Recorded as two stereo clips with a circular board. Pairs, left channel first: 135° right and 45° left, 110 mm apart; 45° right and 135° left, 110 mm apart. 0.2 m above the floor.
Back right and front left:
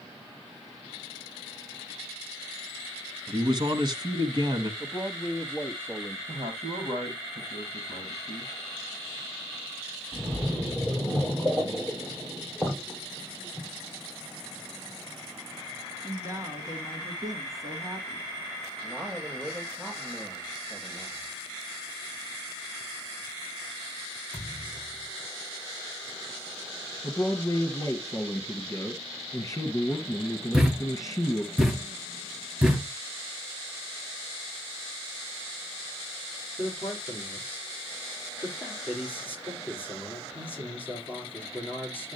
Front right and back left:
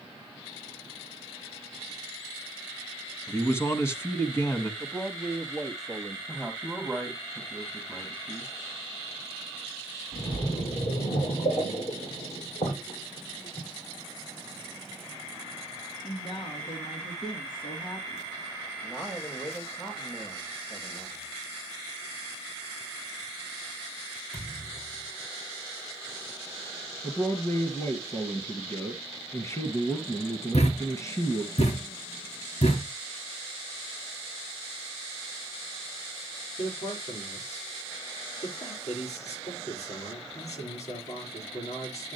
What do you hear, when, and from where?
3.3 s a man speaking: 15° left, 1.7 m
4.8 s a man speaking: 45° left, 1.0 m
6.3 s a man speaking: 35° left, 4.5 m
10.1 s a splash: 40° right, 5 m
16.0 s a woman speaking: 10° right, 3 m
18.8 s a man speaking: 5° right, 7 m
24.3 s a thud: 40° right, 6.5 m
27.0 s a man speaking: 90° right, 1.8 m
30.5 s a thud: 40° right, 1.7 m
36.6 s a man speaking: 30° right, 5 m